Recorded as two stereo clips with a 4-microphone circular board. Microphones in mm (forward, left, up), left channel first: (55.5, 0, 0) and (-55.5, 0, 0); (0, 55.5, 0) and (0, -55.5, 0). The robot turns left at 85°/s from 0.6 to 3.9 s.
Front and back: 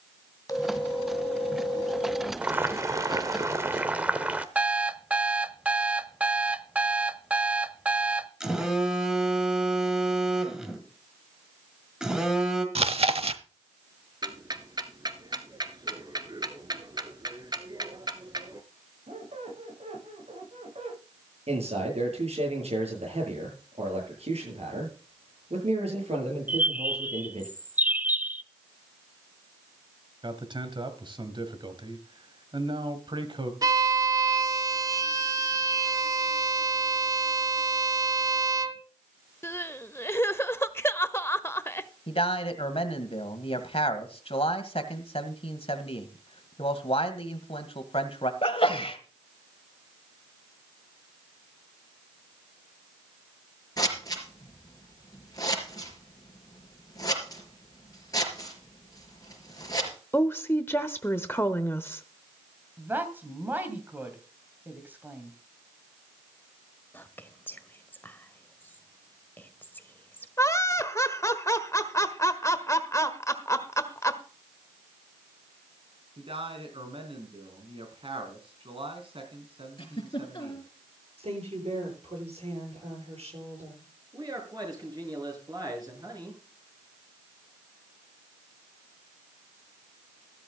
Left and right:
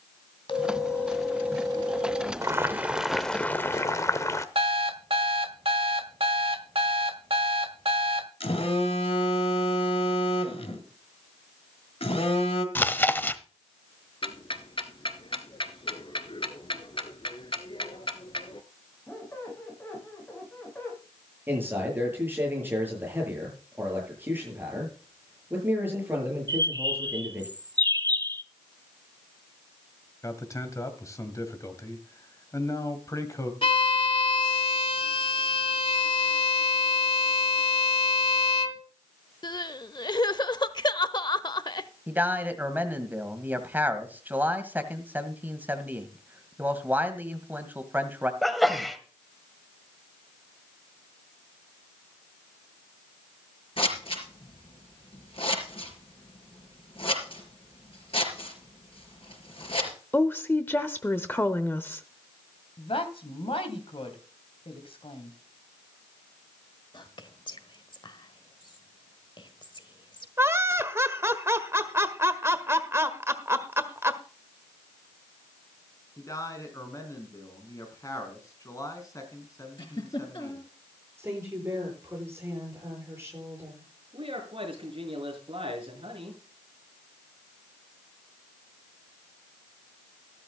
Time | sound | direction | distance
0.5 | a phone ringing | 55° left | 2.0 m
2.4 | boiling | 120° right | 1.0 m
4.5 | an alarm clock | 105° right | 0.8 m
8.4 | a phone buzzing | 95° left | 2 m
12.8 | chewing | 160° left | 0.7 m
14.2 | ticking | 130° left | 1.1 m
19.1 | a squeak | 160° left | 7 m
21.5 | a man speaking | 160° right | 8.5 m
26.5 | a bird | 115° right | 0.6 m
30.2 | a man speaking | 145° left | 2.5 m
33.6 | a violin | 125° left | 1.2 m
39.4 | crying | 60° left | 0.6 m
42.1 | a man speaking | 20° right | 1.7 m
48.4 | a sneeze | straight ahead | 1.8 m
53.8 | scissors | 55° left | 4 m
60.1 | a woman speaking | 40° left | 0.8 m
62.8 | a woman speaking | 110° left | 2.5 m
66.9 | whispering | 65° left | 1.6 m
70.4 | laughter | 40° right | 1.5 m
76.2 | a man speaking | 150° left | 4.5 m
79.8 | a giggle | 45° left | 4 m
81.2 | a woman speaking | 160° right | 9.5 m
84.1 | a man speaking | 130° right | 6.5 m